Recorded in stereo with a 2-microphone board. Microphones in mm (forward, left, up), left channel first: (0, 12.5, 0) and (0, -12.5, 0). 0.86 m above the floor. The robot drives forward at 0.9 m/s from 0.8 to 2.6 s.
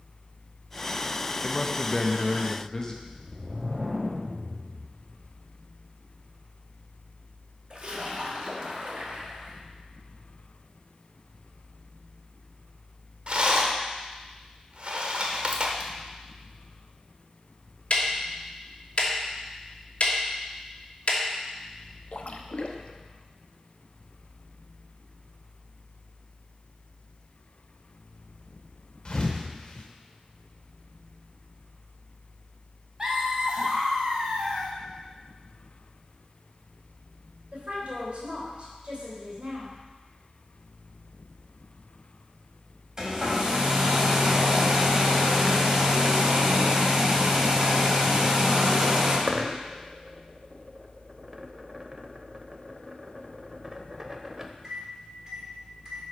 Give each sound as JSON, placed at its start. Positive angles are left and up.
{"t": 1.4, "sound": "a man speaking", "side_deg": 30, "distance_m": 0.9}
{"t": 3.0, "sound": "a whoosh", "side_deg": -30, "distance_m": 2.0}
{"t": 7.7, "sound": "a splash", "side_deg": -50, "distance_m": 1.5}
{"t": 13.3, "sound": "a rattle", "side_deg": -45, "distance_m": 1.0}
{"t": 17.9, "sound": "ticking", "side_deg": 50, "distance_m": 1.5}
{"t": 22.1, "sound": "a splash", "side_deg": 50, "distance_m": 0.7}
{"t": 29.1, "sound": "a thud", "side_deg": 40, "distance_m": 1.2}
{"t": 33.0, "sound": "laughter", "side_deg": -35, "distance_m": 4.0}
{"t": 37.5, "sound": "a woman speaking", "side_deg": -55, "distance_m": 3.0}
{"t": 43.0, "sound": "a hair dryer", "side_deg": -30, "distance_m": 1.9}
{"t": 49.3, "sound": "a dropped coin", "side_deg": -15, "distance_m": 0.6}
{"t": 54.6, "sound": "a microwave", "side_deg": -25, "distance_m": 1.9}